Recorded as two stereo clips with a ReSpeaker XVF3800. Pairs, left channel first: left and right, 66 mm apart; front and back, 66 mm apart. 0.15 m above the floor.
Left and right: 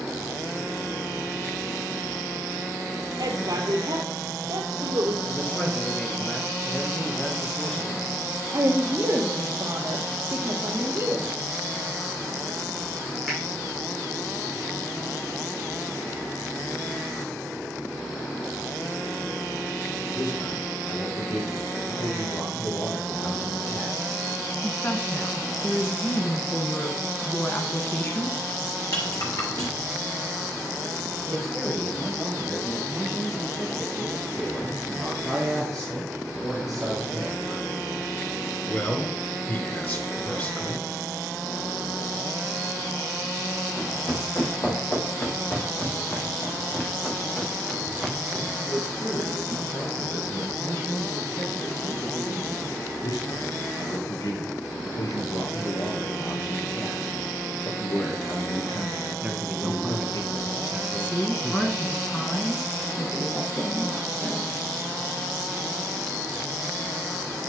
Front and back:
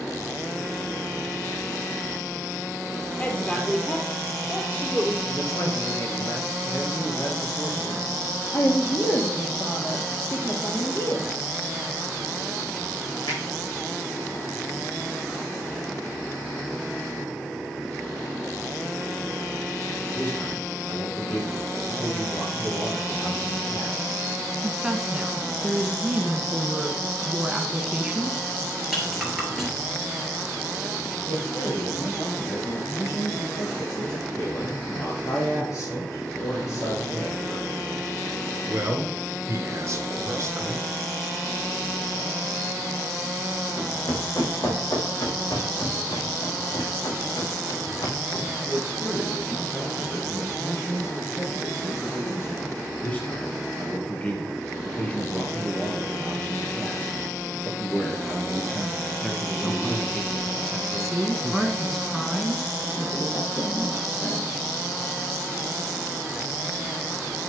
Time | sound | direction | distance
3.2 | a woman speaking | 70° right | 3 m
5.2 | a man speaking | 25° left | 2.5 m
8.5 | a woman speaking | 40° right | 3 m
13.3 | a finger snap | straight ahead | 6 m
20.1 | a man speaking | 55° left | 5 m
24.6 | a woman speaking | 110° left | 1.3 m
28.9 | a rattle | 95° left | 3 m
31.2 | a man speaking | straight ahead | 6.5 m
34.3 | a man speaking | 5° right | 2.5 m
38.7 | a man speaking | 145° left | 2 m
43.8 | running footsteps | 35° left | 5 m
48.7 | a man speaking | 40° left | 4.5 m
53.0 | a man speaking | 65° left | 3 m
59.2 | a man speaking | 70° right | 1.1 m
61.0 | a woman speaking | 95° left | 1.7 m
63.0 | a woman speaking | 40° left | 4 m